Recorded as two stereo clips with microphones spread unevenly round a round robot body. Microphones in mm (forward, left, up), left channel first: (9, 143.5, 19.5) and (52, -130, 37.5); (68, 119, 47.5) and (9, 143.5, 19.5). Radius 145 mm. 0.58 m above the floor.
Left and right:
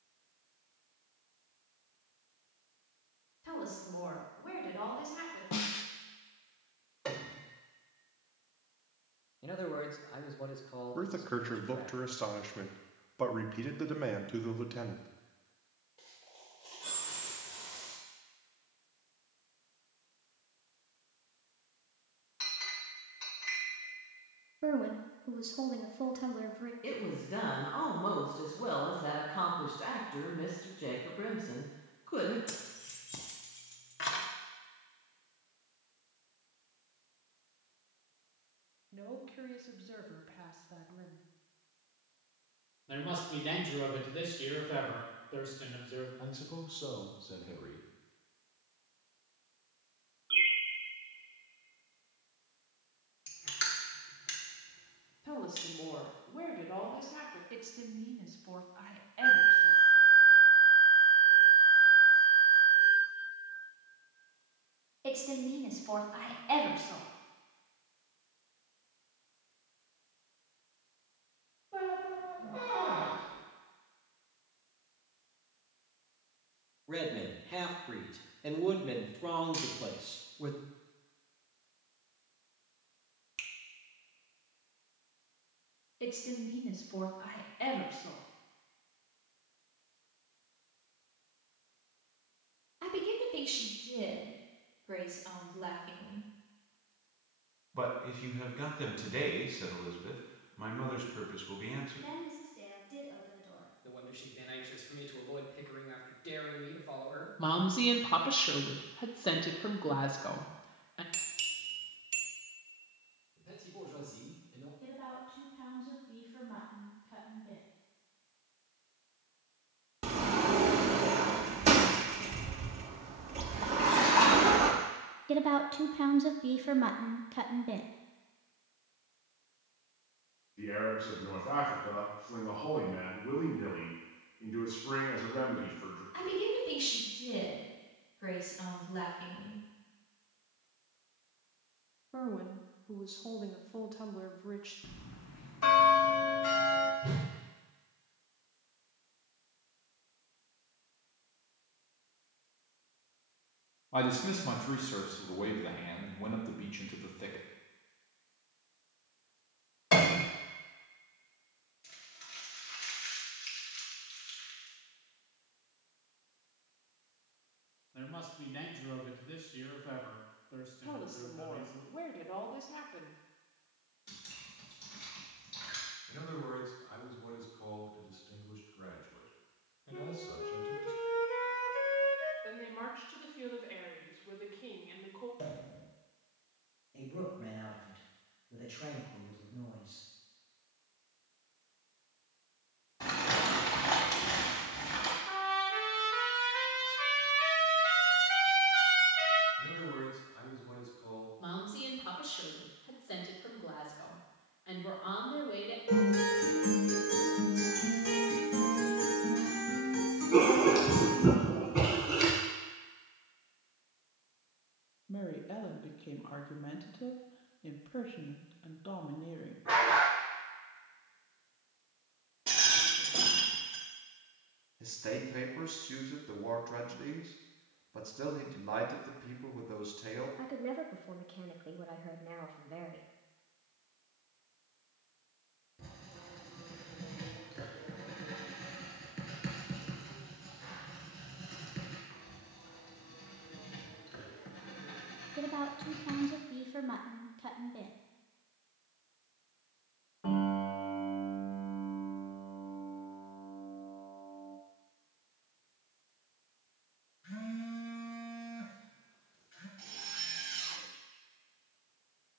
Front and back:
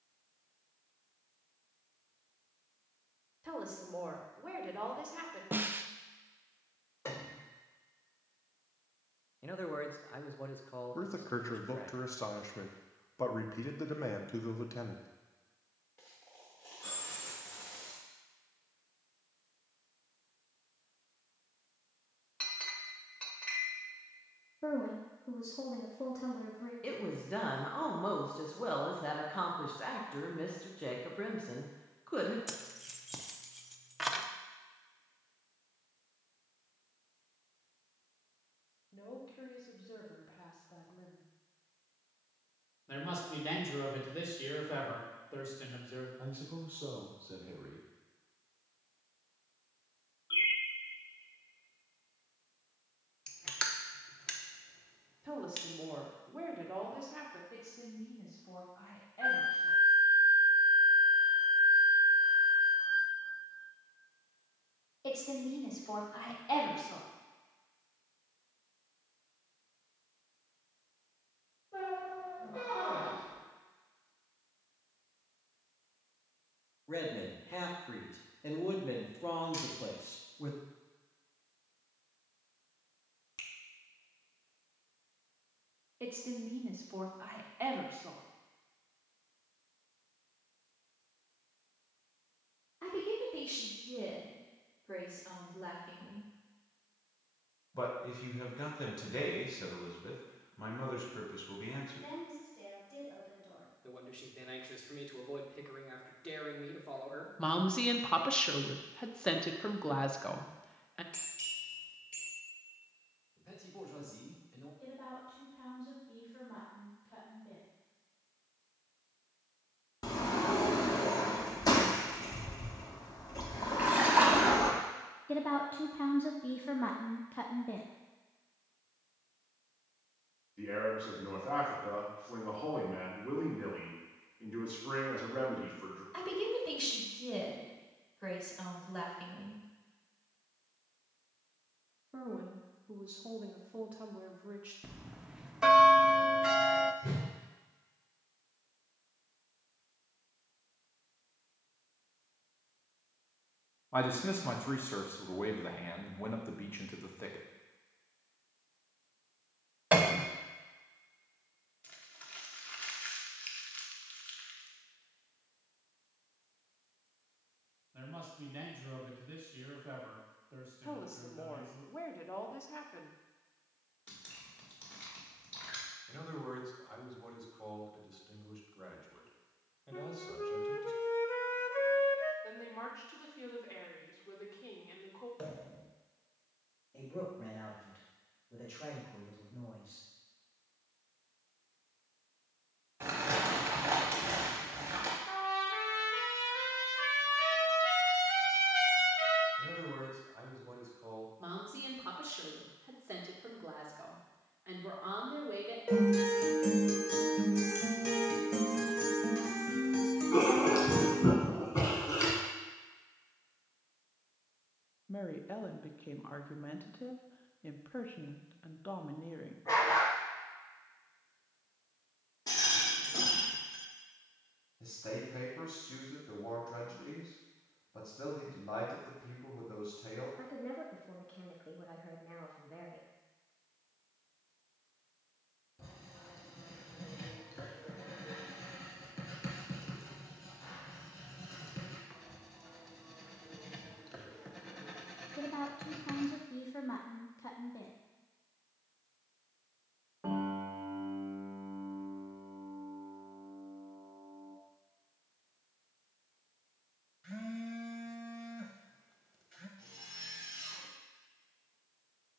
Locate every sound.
3.4 s a woman speaking: 100° left, 1.6 m
5.5 s a snare drum: 105° left, 0.5 m
7.0 s a piano: 25° left, 0.8 m
9.4 s a man speaking: 55° left, 0.7 m
10.9 s a man speaking: 15° left, 0.6 m
16.0 s a dropped coin: 25° left, 3 m
22.4 s a clink: 55° left, 1.4 m
24.6 s a woman speaking: 55° right, 0.7 m
26.8 s a woman speaking: 80° left, 0.9 m
32.5 s keys jangling: 100° left, 0.7 m
38.9 s a woman speaking: 40° right, 1.0 m
42.9 s a man speaking: 35° left, 2.0 m
46.2 s a man speaking: 165° left, 1.1 m
50.3 s a bird: 5° right, 0.5 m
53.3 s crushing: 75° left, 1.0 m
55.2 s a woman speaking: 160° left, 1.1 m
57.5 s a woman speaking: 75° right, 1.0 m
59.2 s a flute: 175° left, 0.8 m
65.0 s a woman speaking: straight ahead, 1.7 m
71.7 s a squeak: 15° left, 2.5 m
76.9 s a man speaking: 25° left, 1.1 m
79.5 s a camera shutter: 15° left, 1.3 m
83.4 s a finger snap: 15° right, 0.9 m
86.0 s a woman speaking: 140° left, 1.1 m
92.8 s a woman speaking: 115° right, 1.2 m
97.7 s a man speaking: 5° left, 1.9 m
102.0 s a woman speaking: 10° left, 2.5 m
103.8 s a man speaking: 65° left, 1.7 m
107.4 s a woman speaking: 100° left, 0.7 m
111.1 s a bell: 115° right, 0.8 m
113.4 s a man speaking: 30° left, 2.5 m
114.8 s a woman speaking: 15° left, 2.5 m
120.0 s a sliding door: 25° right, 0.8 m
123.8 s a splash: 85° left, 1.3 m
125.3 s a woman speaking: 105° right, 0.6 m
130.6 s a man speaking: 60° left, 1.7 m
136.1 s a woman speaking: 60° left, 2.5 m
142.1 s a woman speaking: 175° right, 0.8 m
144.8 s a bell: 95° left, 0.6 m
147.0 s a whoosh: 25° left, 2.5 m
153.9 s a man speaking: 50° left, 0.9 m
159.9 s a piano: 85° left, 1.1 m
161.8 s crumpling: 60° left, 1.1 m
167.9 s a man speaking: 175° left, 1.2 m
170.8 s a woman speaking: 40° left, 1.0 m
174.1 s dripping: 55° left, 2 m
176.1 s a man speaking: 75° left, 2 m
179.9 s a flute: 50° left, 0.6 m
182.4 s a woman speaking: 20° left, 2 m
185.4 s a pop: 35° left, 1.1 m
186.9 s a man speaking: 40° left, 2 m
193.0 s crumpling: 170° left, 1.3 m
195.3 s a trumpet: 15° left, 1.6 m
199.6 s a man speaking: 140° left, 1.8 m
201.4 s a woman speaking: 125° left, 1.4 m
205.9 s a guitar: 60° left, 2.5 m
210.3 s writing: 5° left, 2.5 m
215.1 s a woman speaking: 60° left, 0.7 m
219.7 s a dog barking: 5° left, 2.0 m
222.5 s a rattle: 15° right, 1.1 m
224.8 s a man speaking: 45° right, 1.0 m
230.4 s a woman speaking: 125° right, 0.6 m
235.8 s writing: 10° left, 2.5 m
242.1 s writing: 85° left, 1.2 m
245.4 s a woman speaking: 25° right, 0.8 m
250.2 s a piano: 130° left, 1.2 m
257.2 s a phone buzzing: 55° left, 1.3 m
259.8 s a zipper: 65° right, 0.8 m